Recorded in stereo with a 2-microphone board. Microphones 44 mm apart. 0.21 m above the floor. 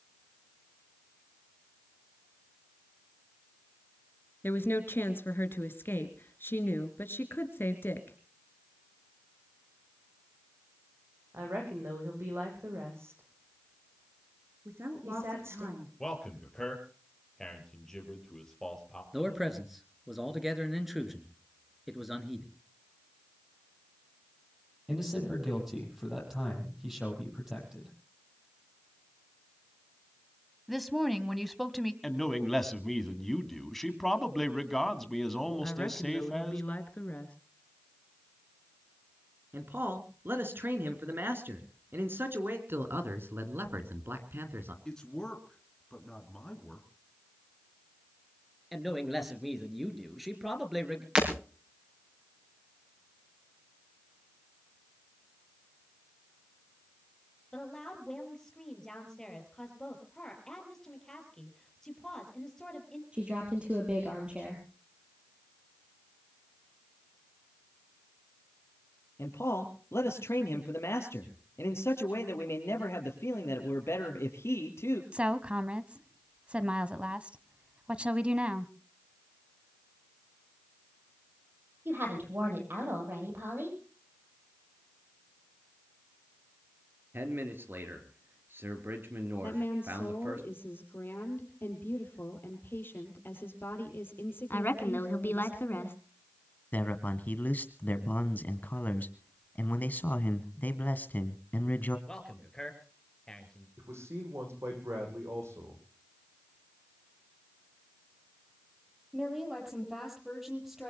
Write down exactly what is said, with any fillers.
There was no chance for her to escape, she knew, but she could save Dick. I reckon, though, he'll be like the rest. Without loss of time. Welcome, McCur, Harrington gibbered through his false pop. Though her presence was altogether an intrusion, it was unheeded. Innocent or guilty, for that time he shall be protected. This morning, when you spoke to me... And knowing less of me than you do, she probably regards me as almost as safe as... I reckon be like the rest. And Paul, let us train him for the master, and in such a way... Still others led leopards and black panthers on... It's work, but not my work. And knowing less of me than you do, she probably reg... But a loud wailing scream downstairs caused both her and Mister McCaskey to pause in a sort of... In she dropped into a big armchair. And Paul, let us train him for the master, and in such a way that we may never have the feeling that it were better if he, too... So, comrades, said Miles at last, what shall we do now? You haven't worn it out already, Polly? Ten minutes later, Sir Bridgman North that man's found soul the first... is as grand and beautiful and patient as his body is insignificant. I reckon, though, he'll be like the rest. Thereupon he loosed their bonds and collars, and when they saw him, they blessed him and rejoiced. Welcome, McCur, Harrington. It was seen once by Bradley also. Millie, like some fast virgin strike.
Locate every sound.
4.4 s a woman speaking: 55° left (ahead or behind), 3 m
11.3 s a woman speaking: 70° right (ahead or behind), 9 m
14.7 s a woman speaking: 65° right (ahead or behind), 3.5 m
16.0 s a man speaking: 10° left (ahead or behind), 5.5 m
19.1 s a man speaking: 5° right (ahead or behind), 3 m
24.9 s a man speaking: 5° right (ahead or behind), 8.5 m
30.7 s a woman speaking: centre (ahead or behind), 1.2 m
32.0 s a man speaking: 5° left (ahead or behind), 1.9 m
35.6 s a woman speaking: 35° left (ahead or behind), 2.5 m
39.5 s a man speaking: 55° right (ahead or behind), 3 m
42.7 s a man speaking: 60° right (ahead or behind), 2.5 m
44.9 s a man speaking: 15° left (ahead or behind), 2.5 m
48.7 s a man speaking: centre (ahead or behind), 3 m
51.1 s breaking glass: 25° right (ahead or behind), 6.5 m
57.5 s a woman speaking: 15° left (ahead or behind), 6 m
63.1 s a woman speaking: 25° right (ahead or behind), 4.5 m
69.2 s a man speaking: 75° left (ahead or behind), 4 m
75.1 s a woman speaking: 25° right (ahead or behind), 1.1 m
81.8 s a woman speaking: 55° right (ahead or behind), 8 m
87.1 s a man speaking: 55° right (ahead or behind), 3.5 m
89.4 s a woman speaking: 55° left (ahead or behind), 5 m
94.5 s a woman speaking: 55° left (ahead or behind), 2.5 m
96.7 s a man speaking: 40° left (ahead or behind), 1.4 m
102.1 s a man speaking: 15° left (ahead or behind), 4.5 m
103.8 s a man speaking: 75° right (ahead or behind), 8 m
109.1 s a woman speaking: 5° right (ahead or behind), 8 m